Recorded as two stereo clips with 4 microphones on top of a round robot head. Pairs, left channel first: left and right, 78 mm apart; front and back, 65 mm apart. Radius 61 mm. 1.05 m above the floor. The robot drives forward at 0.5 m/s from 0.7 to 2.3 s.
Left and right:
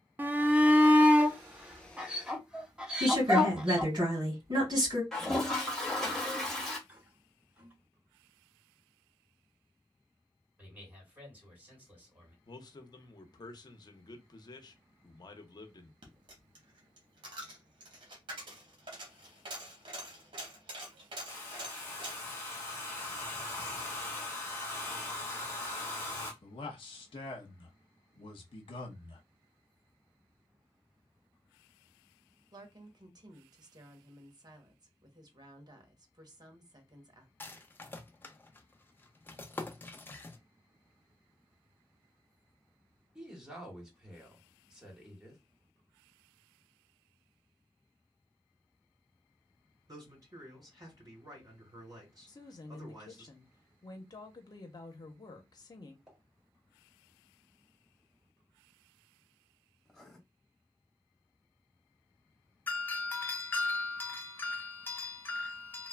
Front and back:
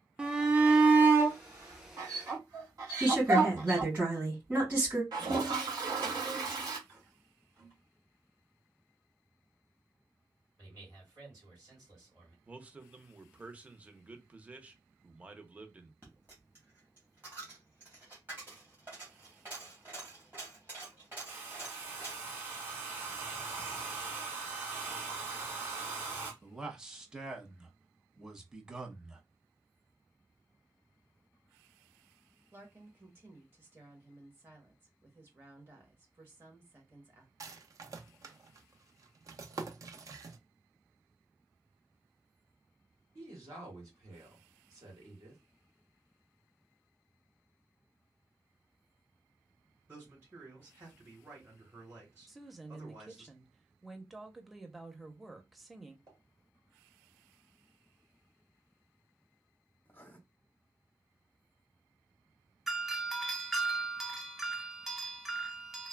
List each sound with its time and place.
0.2 s a shout: 125° right, 0.6 m; by 4.0 s 170° right, 1.1 m
3.0 s a woman speaking: 120° right, 2 m
5.1 s a toilet flushing: straight behind, 1.4 m
6.9 s a toilet flushing: 155° right, 2.5 m
10.6 s a man speaking: 160° right, 2.5 m
12.4 s a man speaking: 110° left, 0.6 m
16.0 s a dropped coin: 110° right, 0.8 m
21.3 s a hair dryer: 135° left, 0.8 m
26.4 s a man speaking: 100° left, 0.8 m
32.5 s a woman speaking: 125° right, 0.9 m
37.4 s a rattle: 155° left, 0.5 m
43.1 s a woman speaking: 170° right, 1.5 m
49.9 s a man speaking: 125° right, 2 m
52.3 s a woman speaking: 90° left, 0.7 m
56.1 s a pop: 170° right, 1.5 m
59.9 s writing: 15° left, 0.7 m
62.7 s a doorbell: 100° left, 0.6 m